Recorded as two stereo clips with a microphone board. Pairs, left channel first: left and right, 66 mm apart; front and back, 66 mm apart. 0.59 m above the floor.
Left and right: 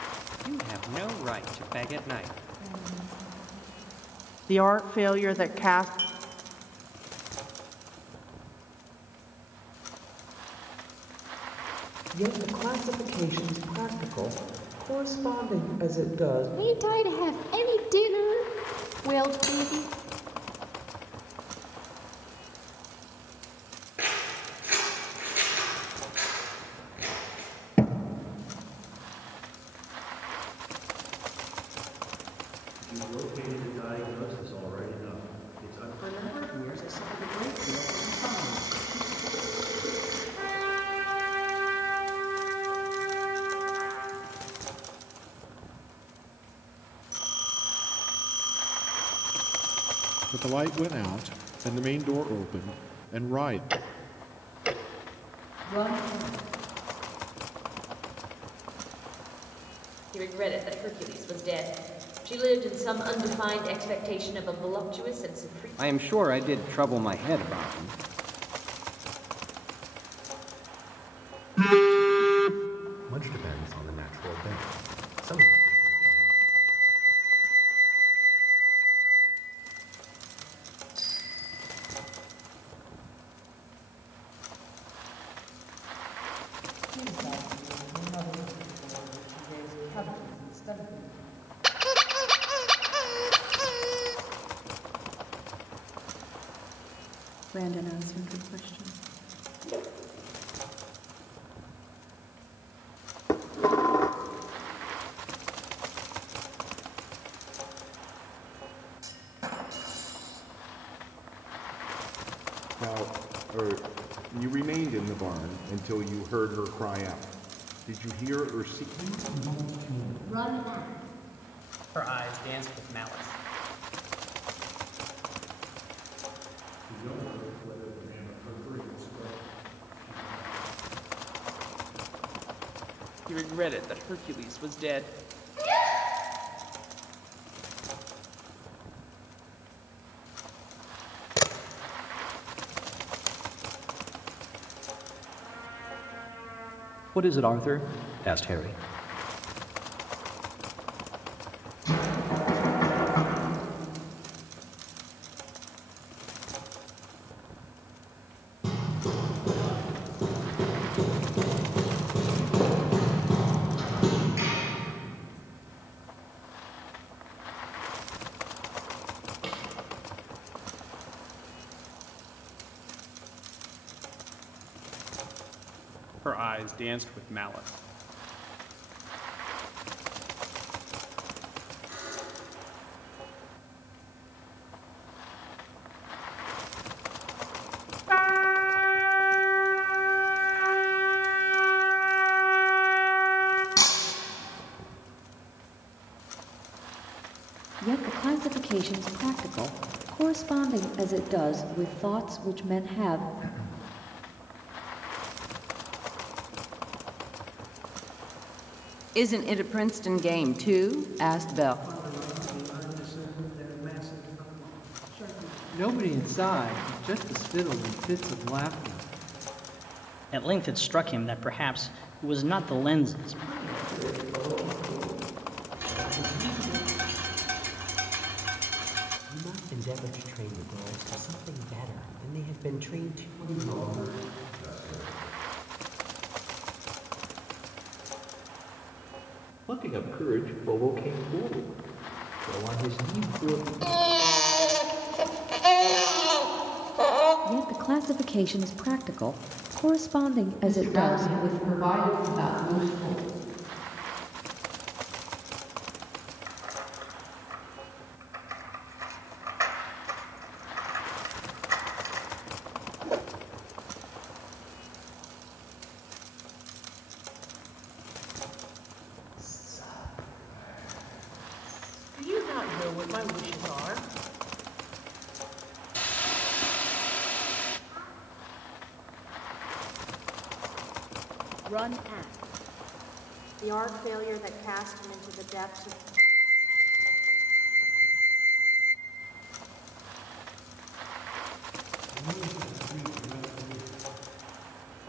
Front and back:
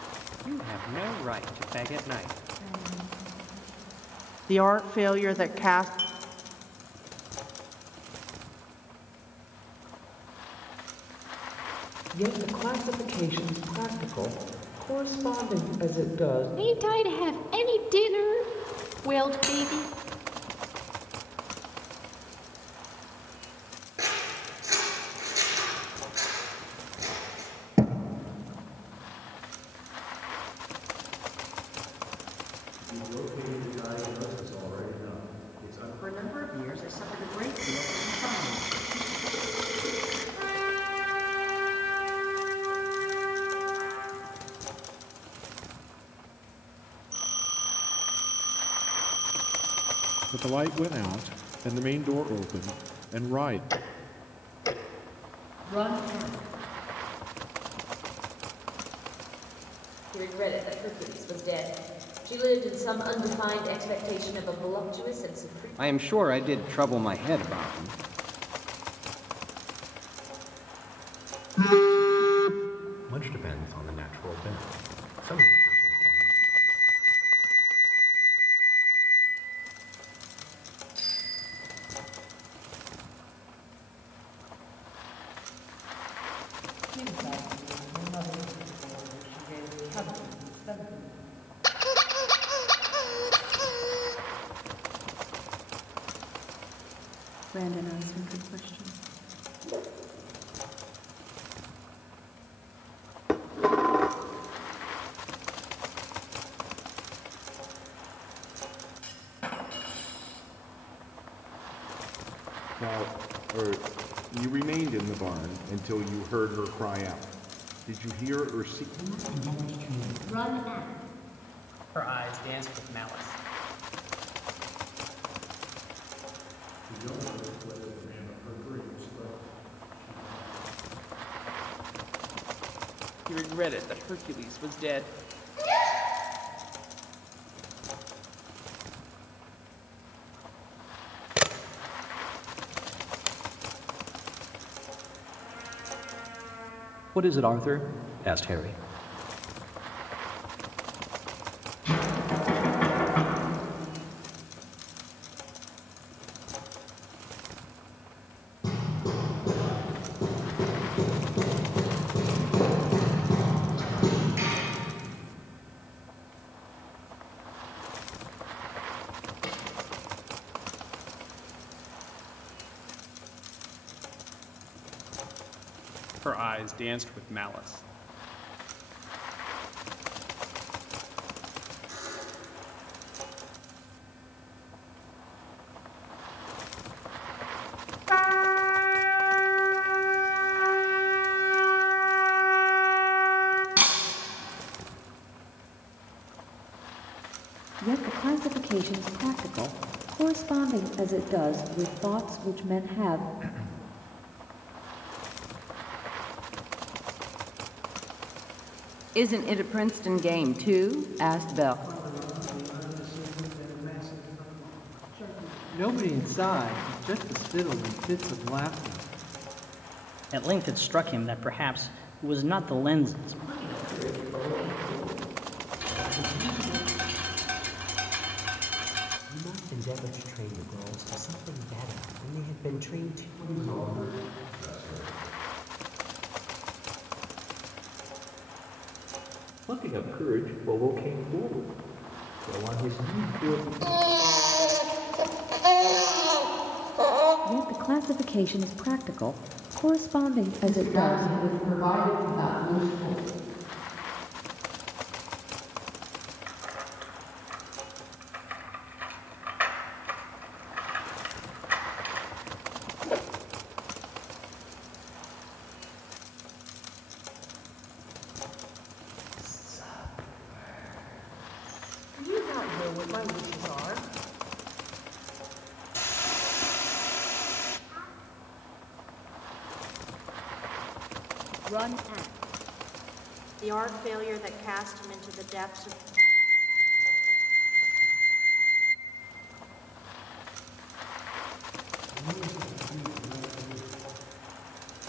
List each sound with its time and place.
0.5 s a man speaking: straight behind, 0.8 m
2.6 s a woman speaking: 65° right, 4 m
4.5 s a woman speaking: 50° left, 0.6 m
6.0 s a clink: 130° right, 0.9 m
12.1 s a woman speaking: 55° right, 2.5 m
16.6 s a woman speaking: 65° left, 1.1 m
19.4 s cutlery clinking: 65° left, 3 m
24.0 s scissors: 150° right, 6.5 m
27.8 s a thud: 155° left, 1.7 m
32.8 s a man speaking: 160° right, 7 m
36.0 s a man speaking: 65° left, 4.5 m
37.6 s a running tap: 90° right, 3 m
40.4 s a trumpet: 140° right, 8 m
47.1 s a phone ringing: 80° right, 7 m
50.3 s a man speaking: 150° right, 0.6 m
53.7 s ticking: 15° right, 1.0 m
55.7 s a woman speaking: 100° left, 3 m
60.1 s a woman speaking: 10° right, 2.5 m
65.8 s a man speaking: 120° right, 0.7 m
71.6 s a phone buzzing: straight ahead, 0.6 m
73.1 s a man speaking: 55° right, 1.6 m
75.4 s a flute: 40° right, 0.7 m
81.0 s a bicycle bell: 70° right, 5 m
86.9 s a woman speaking: 60° left, 3.5 m
91.6 s a squeak: 5° right, 1.1 m
97.5 s a woman speaking: 40° left, 1.3 m
99.6 s a whoosh: 170° left, 3 m
103.3 s dishes clattering: 100° left, 0.8 m
109.0 s a clunk: 65° right, 2.5 m
112.8 s a man speaking: 130° right, 1.0 m
119.0 s a woman speaking: 70° left, 6 m
120.3 s a woman speaking: 65° right, 5 m
122.0 s a man speaking: 40° left, 2.5 m
126.9 s a man speaking: 55° right, 7.5 m
133.3 s a woman speaking: 30° right, 0.7 m
135.6 s a gasp: 30° left, 6 m
141.4 s a camera shutter: 110° left, 0.7 m
145.3 s a trumpet: 115° right, 8.5 m
147.2 s a man speaking: 140° left, 0.9 m
151.8 s knocking: 65° left, 4.5 m
158.6 s hammering: 5° right, 6.5 m
164.4 s dishes clattering: 130° right, 9 m
169.4 s a snare drum: 5° right, 4 m
176.2 s a man speaking: 120° right, 0.7 m
181.9 s a buzzer: 150° right, 6 m
188.1 s a trumpet: 35° left, 1.6 m
193.8 s breaking glass: 120° left, 2 m
197.8 s a woman speaking: 175° right, 1.1 m
203.4 s throat clearing: 105° left, 1.2 m
209.2 s a woman speaking: straight behind, 0.7 m
211.8 s a man speaking: straight ahead, 7.5 m
215.7 s a woman speaking: 35° left, 1.4 m
220.3 s a man speaking: 160° left, 0.7 m
223.5 s a man speaking: 60° right, 8 m
225.8 s a bird: 125° right, 1.0 m
229.3 s a woman speaking: 35° right, 1.9 m
233.4 s a man speaking: 50° right, 7 m
239.7 s a man speaking: 160° left, 1.8 m
243.8 s a baby crying: 175° left, 1.8 m
247.4 s a woman speaking: 5° left, 0.7 m
250.6 s a woman speaking: 5° right, 4.5 m
256.5 s keys jangling: 120° right, 1.8 m
263.0 s a whoosh: 65° right, 0.6 m
269.4 s whispering: 85° left, 2.5 m
272.2 s a woman speaking: 15° right, 2.5 m
275.9 s a hiss: 30° left, 0.6 m
277.9 s a child speaking: 110° right, 3.5 m
281.7 s a woman speaking: 135° right, 0.9 m
283.6 s a woman speaking: 90° left, 1.6 m
286.2 s a flute: 55° right, 0.9 m
292.1 s a man speaking: 10° left, 4.5 m